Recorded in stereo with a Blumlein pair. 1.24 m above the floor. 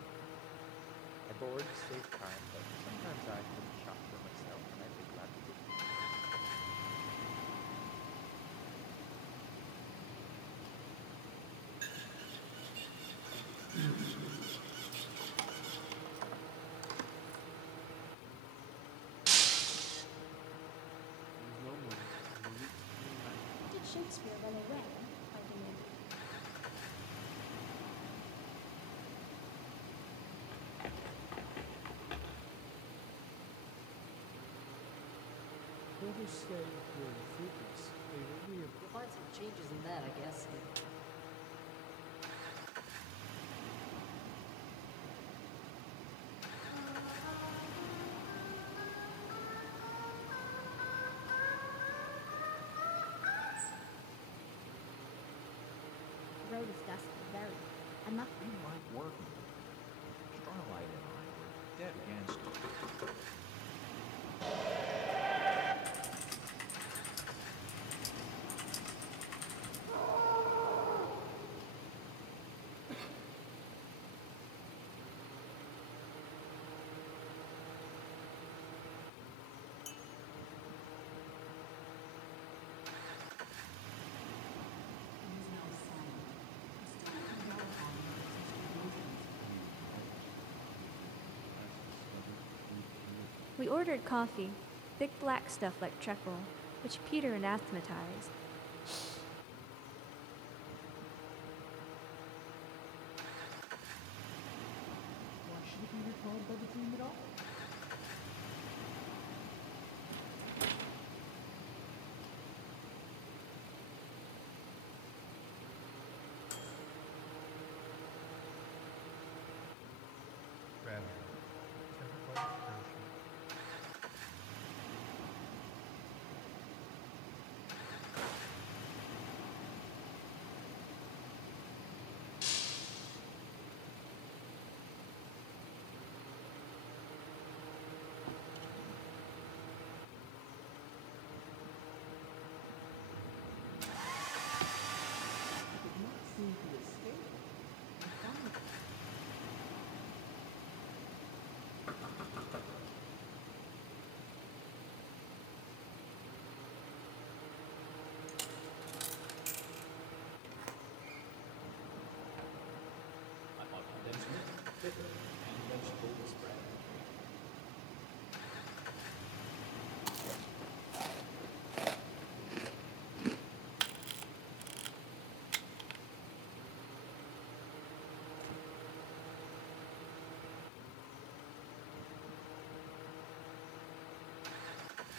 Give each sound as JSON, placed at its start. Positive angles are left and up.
{"t": 1.3, "sound": "a man speaking", "azimuth_deg": 15, "distance_m": 1.3}
{"t": 5.7, "sound": "a trumpet", "azimuth_deg": 60, "distance_m": 1.0}
{"t": 11.8, "sound": "a bird", "azimuth_deg": -55, "distance_m": 4.0}
{"t": 14.9, "sound": "keys jangling", "azimuth_deg": -55, "distance_m": 1.2}
{"t": 19.3, "sound": "breaking glass", "azimuth_deg": -30, "distance_m": 1.2}
{"t": 21.4, "sound": "a man speaking", "azimuth_deg": 5, "distance_m": 3.5}
{"t": 23.6, "sound": "a woman speaking", "azimuth_deg": 45, "distance_m": 2.0}
{"t": 30.5, "sound": "running footsteps", "azimuth_deg": 40, "distance_m": 5.5}
{"t": 36.0, "sound": "a man speaking", "azimuth_deg": -20, "distance_m": 1.1}
{"t": 38.8, "sound": "a man speaking", "azimuth_deg": 0, "distance_m": 4.0}
{"t": 40.8, "sound": "a snare drum", "azimuth_deg": -65, "distance_m": 0.6}
{"t": 46.7, "sound": "singing", "azimuth_deg": 60, "distance_m": 6.0}
{"t": 53.6, "sound": "a bird", "azimuth_deg": -50, "distance_m": 0.7}
{"t": 56.4, "sound": "a woman speaking", "azimuth_deg": 20, "distance_m": 1.1}
{"t": 58.4, "sound": "a man speaking", "azimuth_deg": 20, "distance_m": 2.5}
{"t": 62.3, "sound": "knocking", "azimuth_deg": 30, "distance_m": 2.5}
{"t": 64.4, "sound": "a shout", "azimuth_deg": -10, "distance_m": 6.0}
{"t": 65.8, "sound": "typing on a keyboard", "azimuth_deg": 30, "distance_m": 4.5}
{"t": 69.9, "sound": "a scream", "azimuth_deg": -65, "distance_m": 3.0}
{"t": 72.9, "sound": "a cough", "azimuth_deg": -15, "distance_m": 3.5}
{"t": 79.9, "sound": "a clink", "azimuth_deg": 20, "distance_m": 2.0}
{"t": 85.2, "sound": "a woman speaking", "azimuth_deg": -60, "distance_m": 5.0}
{"t": 89.4, "sound": "a man speaking", "azimuth_deg": -65, "distance_m": 1.8}
{"t": 93.6, "sound": "a woman speaking", "azimuth_deg": -5, "distance_m": 0.9}
{"t": 98.8, "sound": "breathing", "azimuth_deg": 0, "distance_m": 1.5}
{"t": 105.5, "sound": "a woman speaking", "azimuth_deg": 35, "distance_m": 1.7}
{"t": 110.1, "sound": "a rattle", "azimuth_deg": -65, "distance_m": 1.0}
{"t": 116.5, "sound": "a microwave", "azimuth_deg": 55, "distance_m": 3.0}
{"t": 120.8, "sound": "a man speaking", "azimuth_deg": 5, "distance_m": 6.0}
{"t": 122.3, "sound": "dishes clattering", "azimuth_deg": -10, "distance_m": 6.5}
{"t": 128.2, "sound": "a gunshot", "azimuth_deg": -45, "distance_m": 0.9}
{"t": 132.4, "sound": "breaking glass", "azimuth_deg": 50, "distance_m": 2.0}
{"t": 138.3, "sound": "a drawer", "azimuth_deg": -65, "distance_m": 0.9}
{"t": 143.8, "sound": "a hair dryer", "azimuth_deg": -15, "distance_m": 5.0}
{"t": 145.7, "sound": "a woman speaking", "azimuth_deg": -50, "distance_m": 1.6}
{"t": 151.9, "sound": "knocking", "azimuth_deg": 20, "distance_m": 4.0}
{"t": 158.3, "sound": "a dropped coin", "azimuth_deg": -15, "distance_m": 1.8}
{"t": 160.4, "sound": "a sliding door", "azimuth_deg": -45, "distance_m": 2.0}
{"t": 163.6, "sound": "a man speaking", "azimuth_deg": -50, "distance_m": 4.0}
{"t": 170.1, "sound": "chewing", "azimuth_deg": -15, "distance_m": 0.7}
{"t": 173.8, "sound": "a camera shutter", "azimuth_deg": -35, "distance_m": 0.6}
{"t": 178.4, "sound": "a gunshot", "azimuth_deg": -65, "distance_m": 0.8}